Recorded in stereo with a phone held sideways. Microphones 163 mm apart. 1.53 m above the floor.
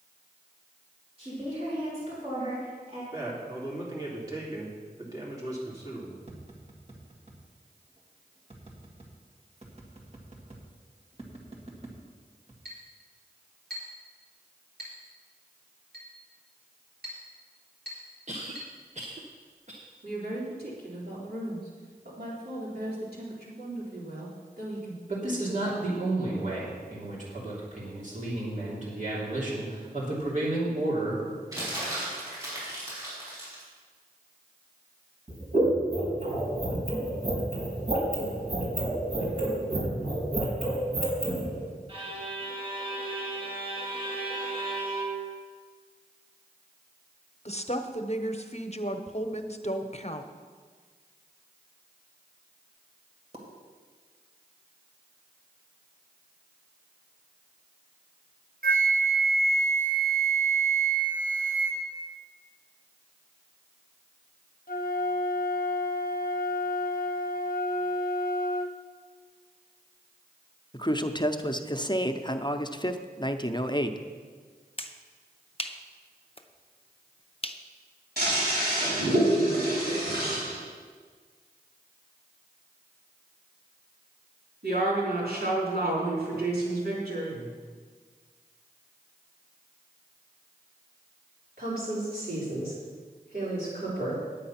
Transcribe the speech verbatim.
She beat her hands before her and Back, and although nothing had been taken, the damage was considerable. We are very particular about rooms, but my father bears the temperature wonderfully well, though he can But this is not the only way in which public opinion is leading men to the abolition of the prevailing order. The stuff the niggers feed you on Pullmans don't count. The crucial test was essayed on August fifth, nineteen oh eight. The argument shouted loudly for Jason's victory. Thompson's Seasons, Haley's Cooper,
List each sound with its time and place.
1.2 s a woman speaking: 35° right (ahead or behind), 3.5 m
3.1 s a man speaking: 20° right (ahead or behind), 3 m
6.3 s tapping: 40° right (ahead or behind), 1.9 m
12.7 s a clink: 75° right (ahead or behind), 3.5 m
18.3 s a cough: 45° right (ahead or behind), 1.1 m
20.0 s a woman speaking: 80° right, 3.5 m
25.1 s a man speaking: 50° right (ahead or behind), 3 m
31.5 s crumpling: 20° right (ahead or behind), 5.5 m
35.3 s scissors: 50° right (ahead or behind), 4 m
41.9 s a violin: 35° right (ahead or behind), 1.8 m
47.5 s a woman speaking: 45° left (ahead or behind), 0.8 m
53.3 s a pop: 40° right (ahead or behind), 2 m
58.6 s a flute: 65° right (ahead or behind), 1.0 m
64.7 s a flute: 60° left (ahead or behind), 0.8 m
70.7 s a man speaking: 30° left (ahead or behind), 0.6 m
74.8 s a finger snap: 35° left (ahead or behind), 0.6 m
78.2 s a toilet flushing: 85° right, 4.5 m
84.6 s a woman speaking: 80° right, 4 m
91.6 s a woman speaking: 70° right (ahead or behind), 5.5 m